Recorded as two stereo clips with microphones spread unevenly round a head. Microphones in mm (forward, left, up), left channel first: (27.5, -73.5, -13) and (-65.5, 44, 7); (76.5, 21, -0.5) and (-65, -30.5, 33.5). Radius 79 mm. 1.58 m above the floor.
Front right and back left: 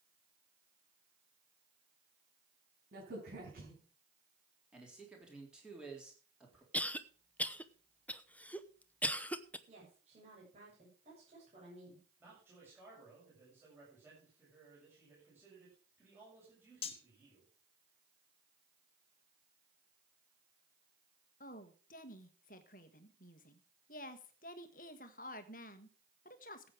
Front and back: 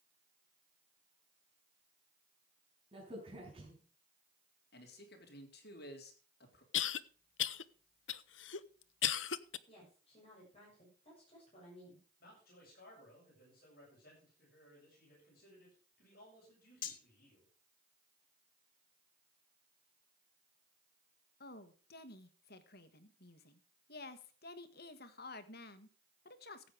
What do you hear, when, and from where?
2.9 s a crack: 145° left, 5 m
4.7 s a man speaking: 45° left, 3.5 m
6.7 s a cough: 35° left, 0.8 m
9.7 s a woman speaking: 75° left, 7.5 m
12.2 s a man speaking: 50° left, 7.5 m
16.8 s cutlery clinking: 5° right, 1.1 m
21.4 s a woman speaking: 10° right, 1.4 m